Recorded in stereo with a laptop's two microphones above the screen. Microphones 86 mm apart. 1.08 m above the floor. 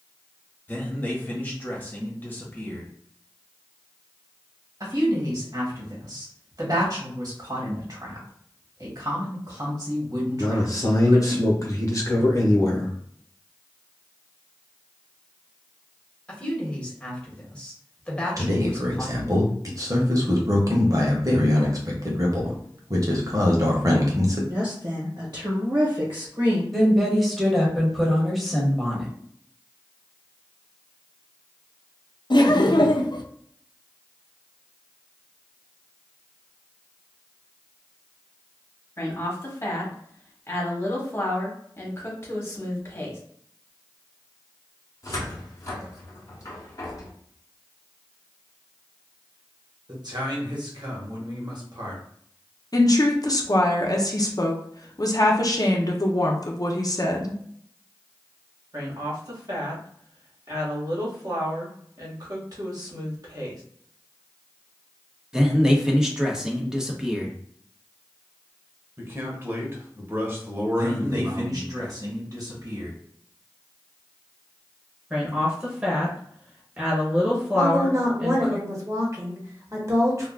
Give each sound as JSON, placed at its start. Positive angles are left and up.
{"t": 0.7, "sound": "a man speaking", "side_deg": 20, "distance_m": 1.4}
{"t": 4.8, "sound": "a woman speaking", "side_deg": -40, "distance_m": 1.6}
{"t": 10.4, "sound": "a man speaking", "side_deg": 40, "distance_m": 0.9}
{"t": 16.3, "sound": "a woman speaking", "side_deg": 15, "distance_m": 1.2}
{"t": 18.4, "sound": "a man speaking", "side_deg": -45, "distance_m": 0.7}
{"t": 24.5, "sound": "a woman speaking", "side_deg": -55, "distance_m": 1.0}
{"t": 26.7, "sound": "a woman speaking", "side_deg": 0, "distance_m": 1.2}
{"t": 32.3, "sound": "laughter", "side_deg": 60, "distance_m": 0.6}
{"t": 39.0, "sound": "a woman speaking", "side_deg": 30, "distance_m": 1.3}
{"t": 45.0, "sound": "a cupboard door", "side_deg": 45, "distance_m": 0.7}
{"t": 49.9, "sound": "a man speaking", "side_deg": -55, "distance_m": 1.1}
{"t": 52.7, "sound": "a woman speaking", "side_deg": 45, "distance_m": 0.7}
{"t": 58.7, "sound": "a woman speaking", "side_deg": -50, "distance_m": 1.2}
{"t": 65.3, "sound": "a man speaking", "side_deg": -10, "distance_m": 0.9}
{"t": 69.0, "sound": "a man speaking", "side_deg": -30, "distance_m": 0.7}
{"t": 70.8, "sound": "a man speaking", "side_deg": -45, "distance_m": 1.6}
{"t": 75.1, "sound": "a woman speaking", "side_deg": -15, "distance_m": 0.6}
{"t": 77.5, "sound": "a woman speaking", "side_deg": -35, "distance_m": 1.2}